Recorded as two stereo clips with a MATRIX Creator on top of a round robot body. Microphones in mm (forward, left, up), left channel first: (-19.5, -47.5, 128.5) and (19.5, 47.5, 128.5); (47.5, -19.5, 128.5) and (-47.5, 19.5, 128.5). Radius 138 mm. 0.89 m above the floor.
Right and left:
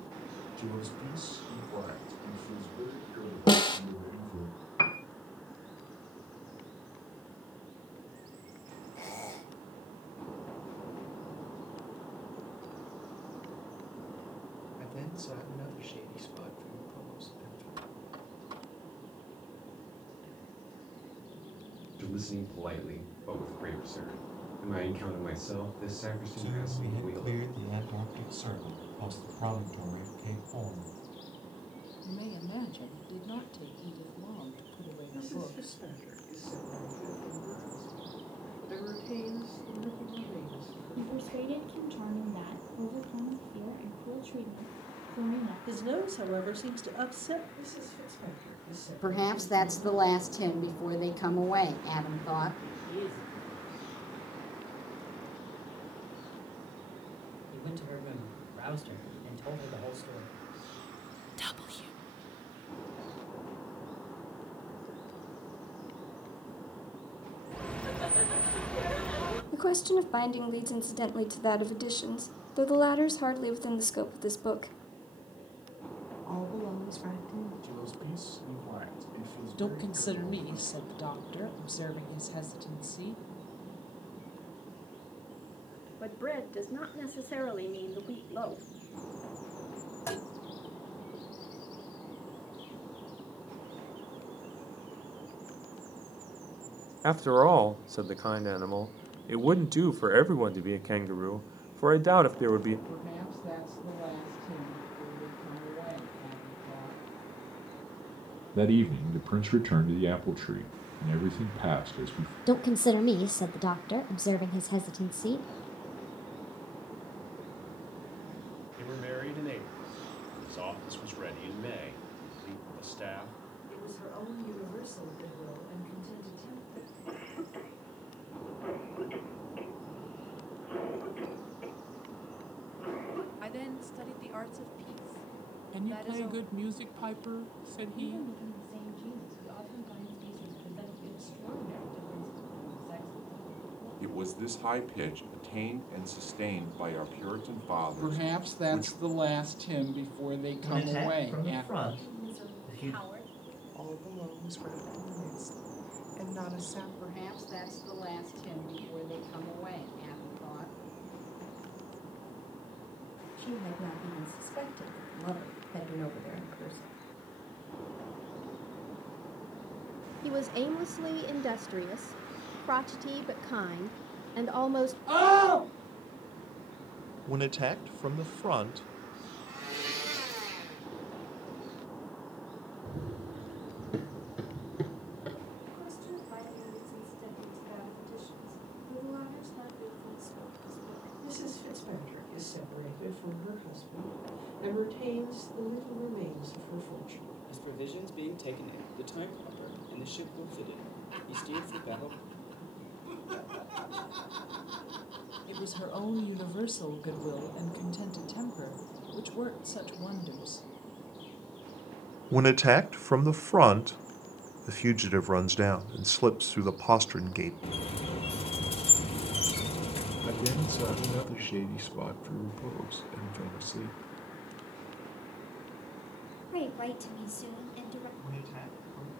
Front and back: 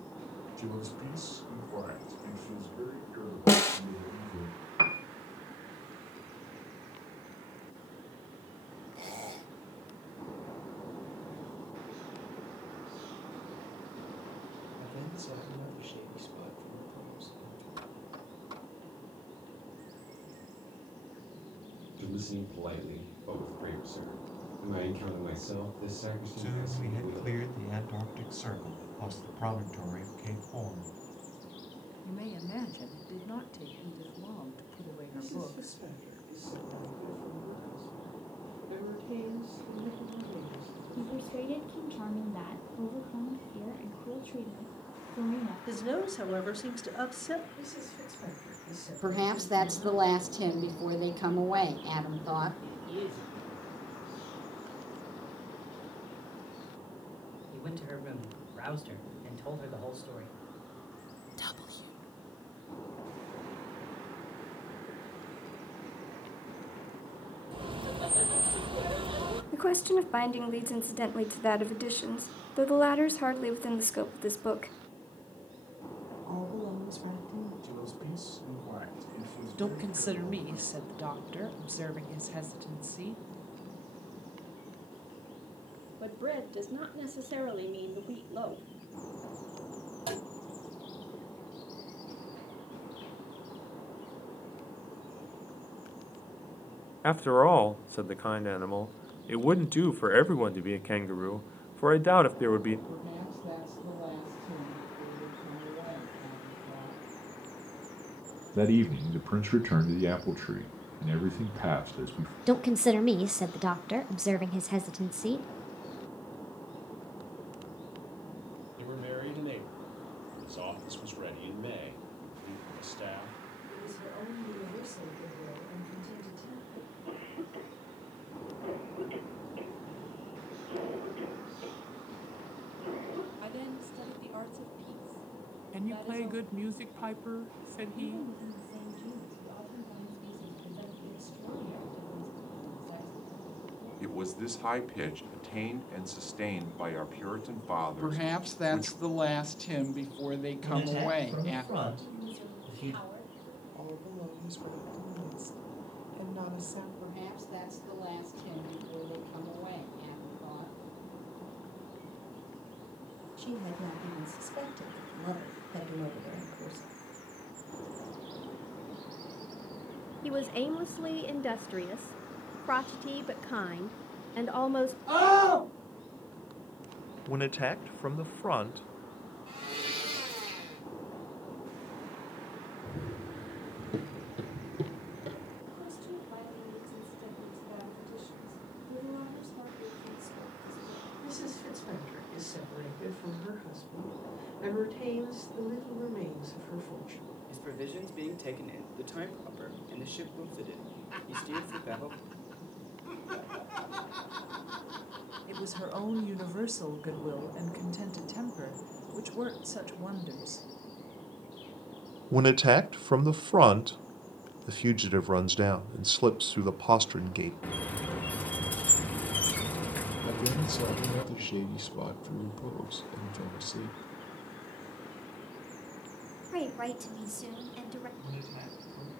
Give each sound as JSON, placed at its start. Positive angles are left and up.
{"t": 0.6, "sound": "a man speaking", "azimuth_deg": 105, "distance_m": 3.0}
{"t": 3.5, "sound": "a snare drum", "azimuth_deg": -80, "distance_m": 1.1}
{"t": 4.8, "sound": "a piano", "azimuth_deg": -160, "distance_m": 1.0}
{"t": 8.9, "sound": "a squeak", "azimuth_deg": -175, "distance_m": 3.5}
{"t": 14.8, "sound": "a man speaking", "azimuth_deg": 165, "distance_m": 4.0}
{"t": 17.8, "sound": "knocking", "azimuth_deg": 110, "distance_m": 9.0}
{"t": 22.0, "sound": "a man speaking", "azimuth_deg": 150, "distance_m": 2.5}
{"t": 26.4, "sound": "a man speaking", "azimuth_deg": 60, "distance_m": 3.5}
{"t": 32.0, "sound": "a woman speaking", "azimuth_deg": -80, "distance_m": 1.4}
{"t": 35.1, "sound": "a woman speaking", "azimuth_deg": 165, "distance_m": 2.0}
{"t": 41.0, "sound": "a woman speaking", "azimuth_deg": 55, "distance_m": 6.0}
{"t": 45.7, "sound": "a woman speaking", "azimuth_deg": 65, "distance_m": 1.8}
{"t": 47.6, "sound": "a woman speaking", "azimuth_deg": 75, "distance_m": 6.0}
{"t": 49.0, "sound": "a woman speaking", "azimuth_deg": -160, "distance_m": 1.7}
{"t": 52.6, "sound": "a man speaking", "azimuth_deg": 180, "distance_m": 2.5}
{"t": 57.5, "sound": "a man speaking", "azimuth_deg": 80, "distance_m": 3.5}
{"t": 61.4, "sound": "whispering", "azimuth_deg": -25, "distance_m": 0.6}
{"t": 67.5, "sound": "laughter", "azimuth_deg": 170, "distance_m": 1.4}
{"t": 69.5, "sound": "a woman speaking", "azimuth_deg": -90, "distance_m": 1.1}
{"t": 76.3, "sound": "a woman speaking", "azimuth_deg": 145, "distance_m": 5.0}
{"t": 77.6, "sound": "a man speaking", "azimuth_deg": 105, "distance_m": 9.0}
{"t": 79.6, "sound": "a woman speaking", "azimuth_deg": -135, "distance_m": 1.2}
{"t": 86.0, "sound": "a woman speaking", "azimuth_deg": 175, "distance_m": 2.0}
{"t": 90.1, "sound": "tapping", "azimuth_deg": 180, "distance_m": 5.5}
{"t": 97.0, "sound": "a man speaking", "azimuth_deg": 40, "distance_m": 0.8}
{"t": 102.9, "sound": "a woman speaking", "azimuth_deg": 145, "distance_m": 4.0}
{"t": 108.5, "sound": "a man speaking", "azimuth_deg": 95, "distance_m": 0.8}
{"t": 112.5, "sound": "a woman speaking", "azimuth_deg": -120, "distance_m": 0.7}
{"t": 118.8, "sound": "a man speaking", "azimuth_deg": 140, "distance_m": 2.5}
{"t": 123.7, "sound": "a woman speaking", "azimuth_deg": 175, "distance_m": 5.5}
{"t": 126.8, "sound": "a cough", "azimuth_deg": 165, "distance_m": 4.5}
{"t": 133.4, "sound": "a woman speaking", "azimuth_deg": 155, "distance_m": 1.6}
{"t": 135.7, "sound": "a woman speaking", "azimuth_deg": 90, "distance_m": 0.9}
{"t": 137.9, "sound": "a woman speaking", "azimuth_deg": 150, "distance_m": 5.0}
{"t": 144.0, "sound": "a man speaking", "azimuth_deg": 75, "distance_m": 1.6}
{"t": 148.0, "sound": "a woman speaking", "azimuth_deg": 60, "distance_m": 1.4}
{"t": 150.6, "sound": "a man speaking", "azimuth_deg": 170, "distance_m": 4.0}
{"t": 152.0, "sound": "a woman speaking", "azimuth_deg": 140, "distance_m": 3.0}
{"t": 153.8, "sound": "a woman speaking", "azimuth_deg": 155, "distance_m": 2.0}
{"t": 157.0, "sound": "a woman speaking", "azimuth_deg": 160, "distance_m": 3.5}
{"t": 163.4, "sound": "a woman speaking", "azimuth_deg": 175, "distance_m": 3.5}
{"t": 170.2, "sound": "a woman speaking", "azimuth_deg": 45, "distance_m": 0.5}
{"t": 175.1, "sound": "a scream", "azimuth_deg": 110, "distance_m": 8.5}
{"t": 177.3, "sound": "a man speaking", "azimuth_deg": 50, "distance_m": 0.5}
{"t": 179.5, "sound": "a blender", "azimuth_deg": 125, "distance_m": 4.0}
{"t": 182.8, "sound": "running footsteps", "azimuth_deg": 40, "distance_m": 1.7}
{"t": 185.7, "sound": "a woman speaking", "azimuth_deg": 130, "distance_m": 7.5}
{"t": 191.2, "sound": "a woman speaking", "azimuth_deg": 75, "distance_m": 6.0}
{"t": 197.5, "sound": "a man speaking", "azimuth_deg": -130, "distance_m": 2.0}
{"t": 201.1, "sound": "laughter", "azimuth_deg": 60, "distance_m": 5.5}
{"t": 205.5, "sound": "a woman speaking", "azimuth_deg": -145, "distance_m": 1.4}
{"t": 212.3, "sound": "a man speaking", "azimuth_deg": 125, "distance_m": 0.6}
{"t": 217.6, "sound": "a squeak", "azimuth_deg": -95, "distance_m": 1.0}
{"t": 220.2, "sound": "a man speaking", "azimuth_deg": -50, "distance_m": 0.9}
{"t": 226.5, "sound": "a woman speaking", "azimuth_deg": -115, "distance_m": 1.7}
{"t": 228.2, "sound": "a man speaking", "azimuth_deg": 165, "distance_m": 8.0}